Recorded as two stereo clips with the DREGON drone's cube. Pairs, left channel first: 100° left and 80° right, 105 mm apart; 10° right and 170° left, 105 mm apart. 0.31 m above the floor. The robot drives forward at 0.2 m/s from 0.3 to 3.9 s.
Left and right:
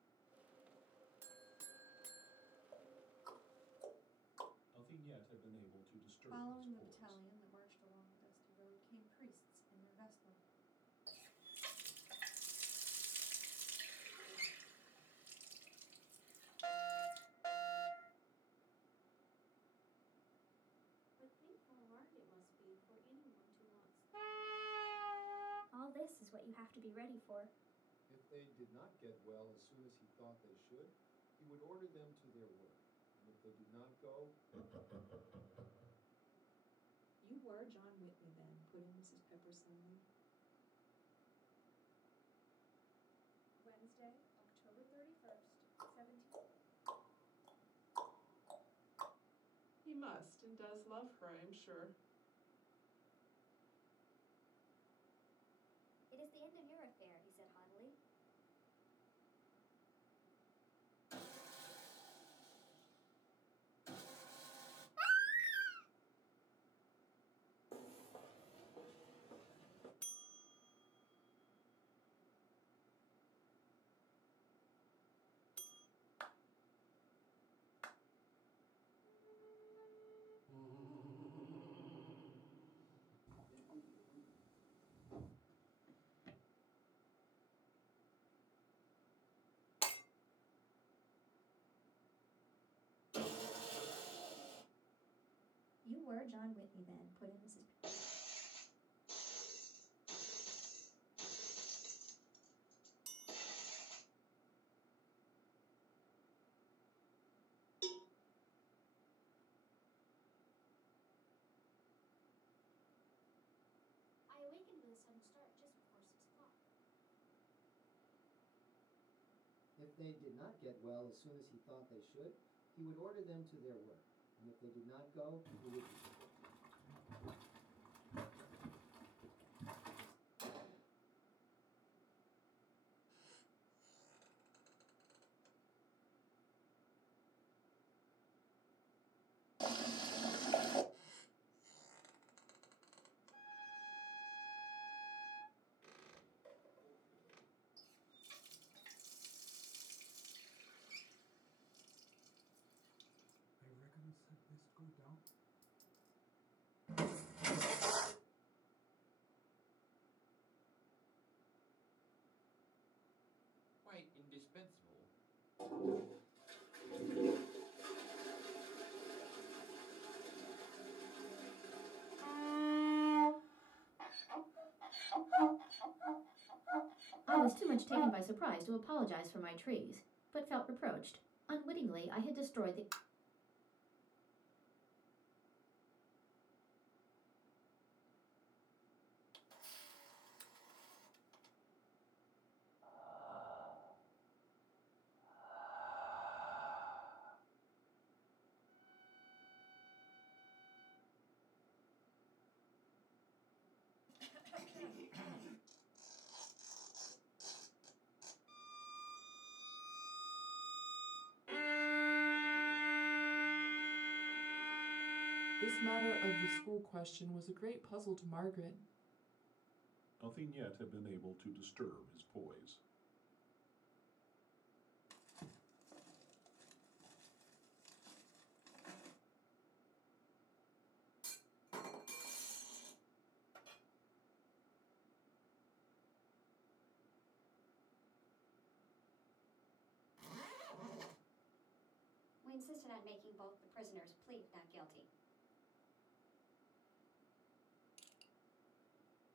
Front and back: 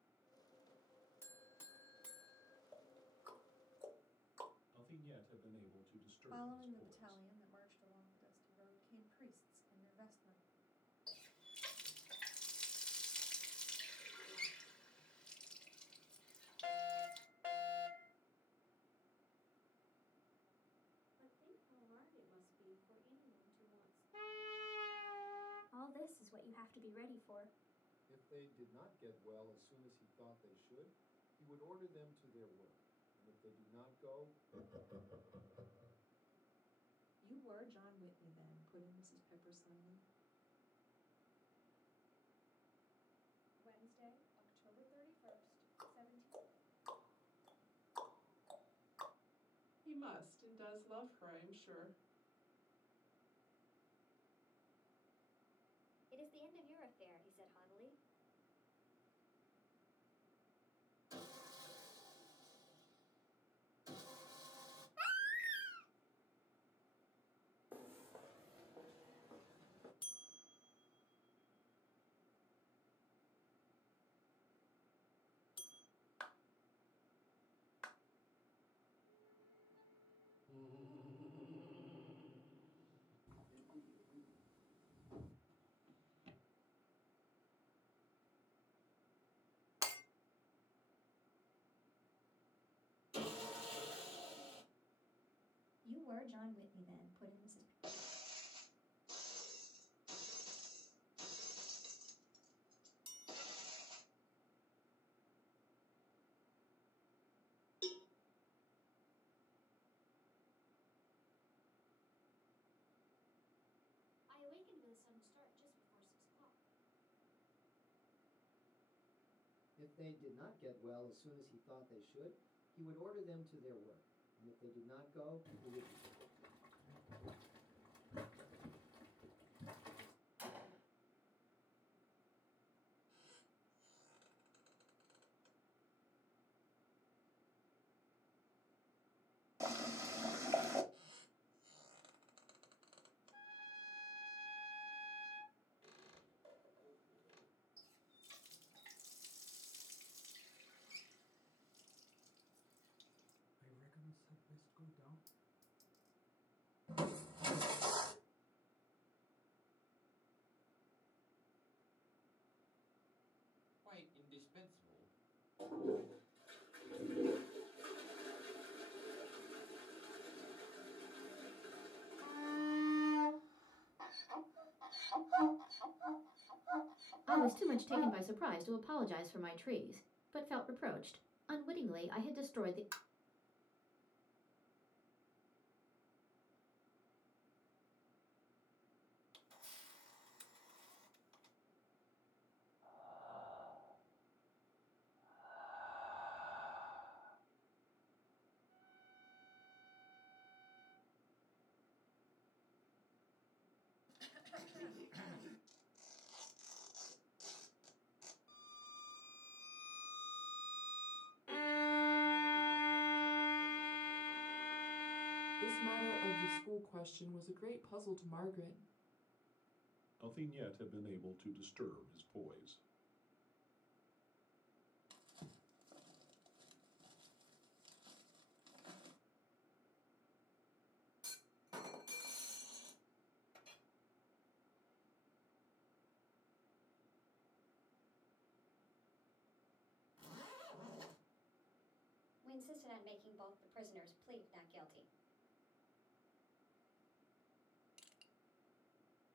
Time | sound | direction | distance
1.2 | a buzzer | 40° right | 1.0 m
2.7 | ticking | 105° left | 1.4 m
4.7 | a man speaking | 130° left | 3 m
6.3 | a woman speaking | 120° left | 2 m
11.1 | a running tap | 75° right | 0.5 m
16.6 | a fire alarm | 120° left | 2.0 m
21.2 | a woman speaking | straight behind | 1.5 m
24.1 | a trumpet | 135° left | 3 m
25.7 | a woman speaking | 45° right | 0.9 m
28.1 | a man speaking | 140° left | 1.2 m
34.5 | laughter | 175° right | 1.3 m
37.2 | a woman speaking | 140° left | 2.5 m
43.6 | a woman speaking | 125° left | 2.5 m
45.3 | ticking | 80° left | 1.3 m
49.9 | a woman speaking | 155° left | 2.5 m
56.1 | a woman speaking | 95° left | 1.2 m
61.1 | sawing | 140° left | 1.0 m
65.0 | a baby crying | 135° right | 1.0 m
67.7 | footsteps | 100° left | 0.7 m
70.0 | a bell | 20° left | 0.5 m
76.2 | a clap | 50° left | 0.9 m
79.0 | a flute | 135° left | 1.8 m
80.5 | laughter | 100° left | 1.5 m
83.3 | writing | 135° left | 2.5 m
85.5 | a drawer | 155° left | 0.6 m
89.8 | breaking glass | 115° left | 0.9 m
93.1 | sawing | 140° left | 2.5 m
95.8 | a woman speaking | 155° left | 1.9 m
97.8 | breaking glass | 130° left | 1.7 m
103.1 | a chime | 165° right | 1.3 m
107.8 | a cowbell | 50° left | 0.8 m
114.3 | a woman speaking | 155° left | 3 m
119.8 | a man speaking | 90° left | 1.4 m
125.5 | boiling | 165° left | 1.9 m
130.4 | a gunshot | 115° right | 0.7 m
133.1 | a squeak | 150° left | 2.5 m
139.6 | boiling | 115° left | 0.8 m
140.9 | a squeak | 150° left | 0.9 m
143.3 | a trumpet | 155° left | 3 m
145.8 | a squeak | 175° left | 1.5 m
147.8 | a running tap | 130° right | 1.2 m
153.6 | a woman speaking | 65° left | 1.2 m
155.3 | a clink | 115° left | 1.4 m
156.9 | crushing | 160° right | 1.3 m
163.8 | a man speaking | 165° left | 1.9 m
165.6 | a toilet flushing | 150° left | 2.5 m
172.2 | a shout | 160° left | 1.0 m
177.3 | a woman speaking | 115° left | 0.9 m
182.9 | tapping | 170° right | 1.3 m
189.3 | a camera shutter | 145° left | 1.8 m
192.8 | breathing | 145° left | 3 m
198.7 | a trumpet | 110° left | 2.5 m
204.1 | throat clearing | 135° right | 1.2 m
205.7 | tearing paper | 70° left | 0.9 m
208.5 | a violin | 15° right | 0.9 m
211.5 | a violin | 45° left | 0.9 m
215.6 | a woman speaking | 10° left | 1.3 m
220.2 | a man speaking | 125° right | 0.9 m
225.1 | a drawer | 155° left | 0.8 m
231.2 | a clunk | 130° left | 0.9 m
233.5 | a clink | 140° left | 3 m
240.2 | a zipper | 170° right | 1.6 m
242.4 | a woman speaking | 155° left | 2.5 m
248.0 | crushing | 85° left | 0.6 m